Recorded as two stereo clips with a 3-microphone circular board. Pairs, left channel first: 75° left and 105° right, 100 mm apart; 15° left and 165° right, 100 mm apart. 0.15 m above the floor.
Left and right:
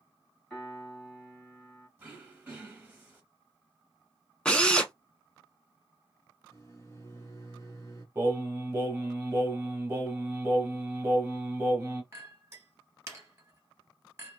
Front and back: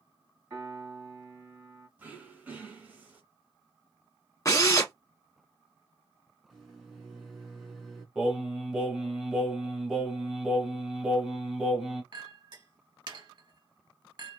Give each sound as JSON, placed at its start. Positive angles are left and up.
{"t": 0.5, "sound": "a piano", "azimuth_deg": 145, "distance_m": 1.7}
{"t": 2.0, "sound": "throat clearing", "azimuth_deg": -125, "distance_m": 1.3}
{"t": 4.5, "sound": "a drill", "azimuth_deg": 5, "distance_m": 1.2}
{"t": 6.5, "sound": "a microwave", "azimuth_deg": 110, "distance_m": 1.4}
{"t": 8.2, "sound": "singing", "azimuth_deg": -85, "distance_m": 1.0}
{"t": 12.1, "sound": "a clink", "azimuth_deg": -155, "distance_m": 1.5}